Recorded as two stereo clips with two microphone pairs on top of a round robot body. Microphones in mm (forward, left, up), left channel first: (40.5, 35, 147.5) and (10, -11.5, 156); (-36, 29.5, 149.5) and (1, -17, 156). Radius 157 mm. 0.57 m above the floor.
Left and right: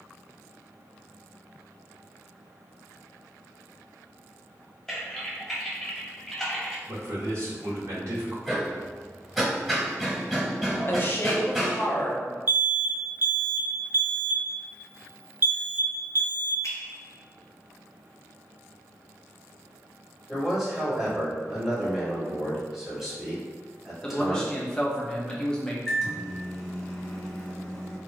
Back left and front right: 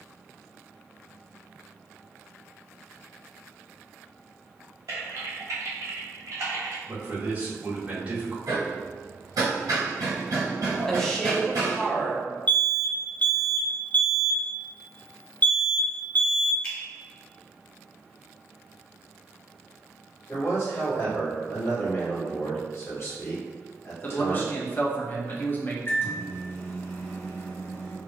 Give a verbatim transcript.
But for this, it would have been difficult. A shape of heart. There was, however, another man on board, so to speak, at the, the time. The blemish skin fell from him, but he was making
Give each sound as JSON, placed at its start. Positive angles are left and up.
{"t": 4.9, "sound": "typing on a keyboard", "azimuth_deg": -25, "distance_m": 1.4}
{"t": 6.9, "sound": "a man speaking", "azimuth_deg": -120, "distance_m": 1.9}
{"t": 8.5, "sound": "hammering", "azimuth_deg": -35, "distance_m": 1.5}
{"t": 10.8, "sound": "a woman speaking", "azimuth_deg": 55, "distance_m": 1.0}
{"t": 12.5, "sound": "an alarm", "azimuth_deg": -175, "distance_m": 0.6}
{"t": 16.6, "sound": "a finger snap", "azimuth_deg": 60, "distance_m": 1.3}
{"t": 20.3, "sound": "a man speaking", "azimuth_deg": 150, "distance_m": 2.0}
{"t": 24.0, "sound": "a man speaking", "azimuth_deg": 110, "distance_m": 1.0}
{"t": 25.9, "sound": "a microwave", "azimuth_deg": 125, "distance_m": 1.1}